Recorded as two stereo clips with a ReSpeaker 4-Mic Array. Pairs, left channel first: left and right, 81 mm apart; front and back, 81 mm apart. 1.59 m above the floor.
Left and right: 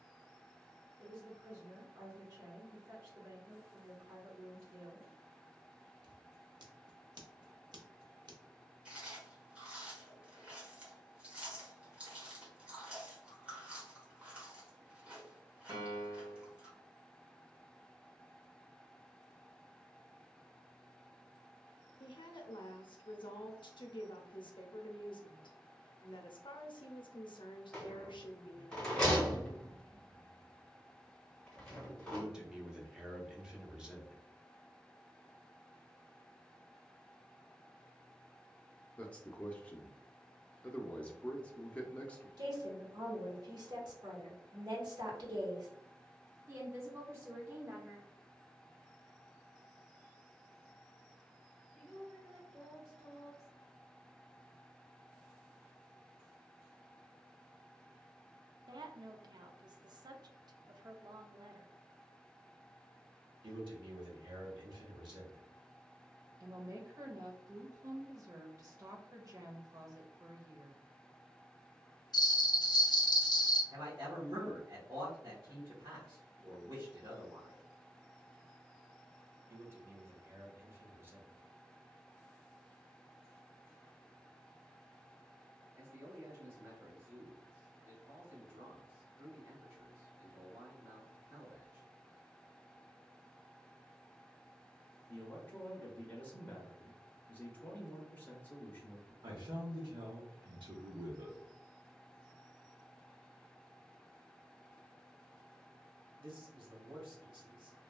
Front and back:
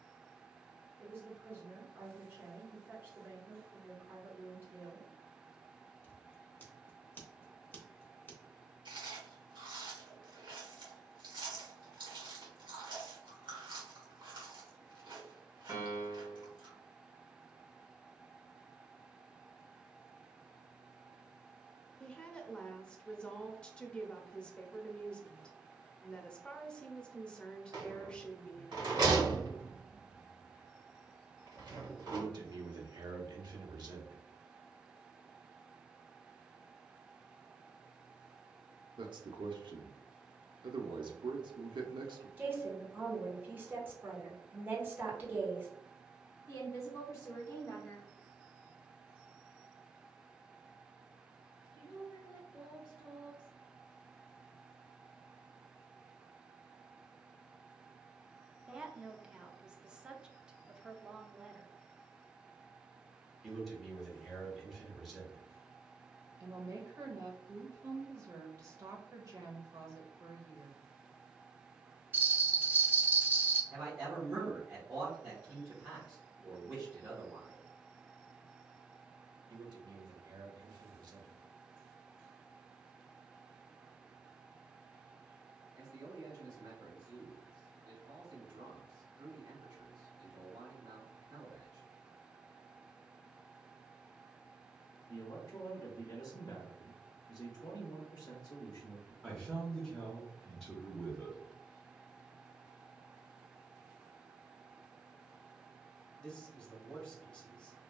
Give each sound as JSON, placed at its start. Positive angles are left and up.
{"t": 1.0, "sound": "a woman speaking", "azimuth_deg": -115, "distance_m": 1.3}
{"t": 6.0, "sound": "scissors", "azimuth_deg": -65, "distance_m": 0.6}
{"t": 8.8, "sound": "chewing", "azimuth_deg": -165, "distance_m": 1.2}
{"t": 15.7, "sound": "a piano", "azimuth_deg": -125, "distance_m": 1.4}
{"t": 22.0, "sound": "a woman speaking", "azimuth_deg": 75, "distance_m": 0.6}
{"t": 27.7, "sound": "a rattle", "azimuth_deg": 170, "distance_m": 1.1}
{"t": 32.1, "sound": "a man speaking", "azimuth_deg": -170, "distance_m": 0.8}
{"t": 39.0, "sound": "a man speaking", "azimuth_deg": 165, "distance_m": 0.6}
{"t": 42.4, "sound": "a woman speaking", "azimuth_deg": -115, "distance_m": 1.2}
{"t": 46.5, "sound": "a woman speaking", "azimuth_deg": -35, "distance_m": 0.7}
{"t": 51.7, "sound": "a woman speaking", "azimuth_deg": 180, "distance_m": 2.0}
{"t": 58.7, "sound": "a woman speaking", "azimuth_deg": -100, "distance_m": 0.5}
{"t": 63.4, "sound": "a man speaking", "azimuth_deg": -90, "distance_m": 1.2}
{"t": 66.4, "sound": "a woman speaking", "azimuth_deg": -135, "distance_m": 0.8}
{"t": 72.1, "sound": "a bell", "azimuth_deg": 115, "distance_m": 0.5}
{"t": 73.7, "sound": "a man speaking", "azimuth_deg": -130, "distance_m": 1.0}
{"t": 79.5, "sound": "a man speaking", "azimuth_deg": -150, "distance_m": 0.9}
{"t": 85.8, "sound": "a man speaking", "azimuth_deg": -150, "distance_m": 1.6}
{"t": 95.1, "sound": "a man speaking", "azimuth_deg": 30, "distance_m": 0.6}
{"t": 99.2, "sound": "a man speaking", "azimuth_deg": -90, "distance_m": 0.8}
{"t": 106.2, "sound": "a man speaking", "azimuth_deg": -80, "distance_m": 1.1}